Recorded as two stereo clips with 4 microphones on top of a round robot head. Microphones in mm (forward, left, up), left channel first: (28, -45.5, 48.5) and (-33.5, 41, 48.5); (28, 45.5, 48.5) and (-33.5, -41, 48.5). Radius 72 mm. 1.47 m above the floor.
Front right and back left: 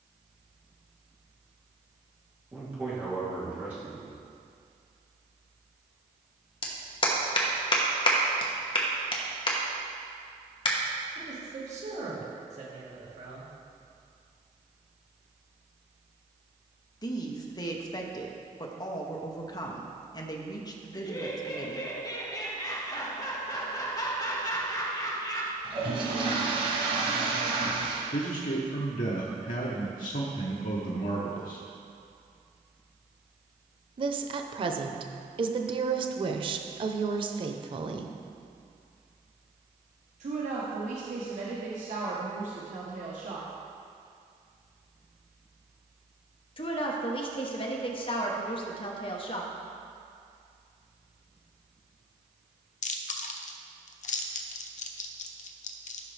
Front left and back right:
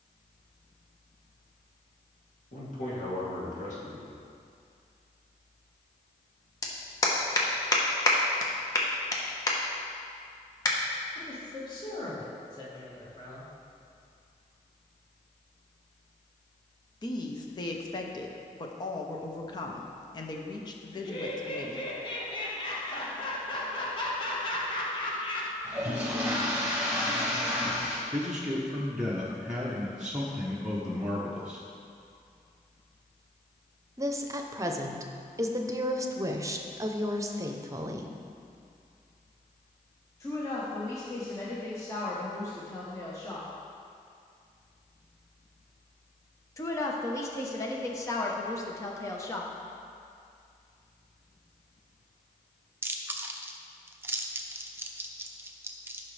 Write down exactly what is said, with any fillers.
One point, however, impressed me with it. "This is absurd," said the other crowd. These they expected, but all were overcome, and they reached the Vigilance Committee. His escape from death had in it something of the marvelous. This at present is the dearest wish of yours faithfully. True enough, police case of educated scholar removes the telltale shot. True enough, the least taste of anything sour produced the telltale shot.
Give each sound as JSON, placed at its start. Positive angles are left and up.
{"t": 2.5, "sound": "a man speaking", "azimuth_deg": 45, "distance_m": 3.0}
{"t": 6.6, "sound": "a clap", "azimuth_deg": -10, "distance_m": 1.1}
{"t": 11.2, "sound": "a man speaking", "azimuth_deg": 105, "distance_m": 2.5}
{"t": 17.0, "sound": "a woman speaking", "azimuth_deg": 0, "distance_m": 1.0}
{"t": 20.9, "sound": "laughter", "azimuth_deg": 5, "distance_m": 1.5}
{"t": 25.6, "sound": "a toilet flushing", "azimuth_deg": 160, "distance_m": 1.9}
{"t": 28.1, "sound": "a man speaking", "azimuth_deg": -45, "distance_m": 1.0}
{"t": 34.0, "sound": "a woman speaking", "azimuth_deg": 170, "distance_m": 0.8}
{"t": 40.2, "sound": "a woman speaking", "azimuth_deg": 120, "distance_m": 1.2}
{"t": 46.6, "sound": "a woman speaking", "azimuth_deg": -10, "distance_m": 1.1}
{"t": 52.8, "sound": "chewing", "azimuth_deg": -55, "distance_m": 0.7}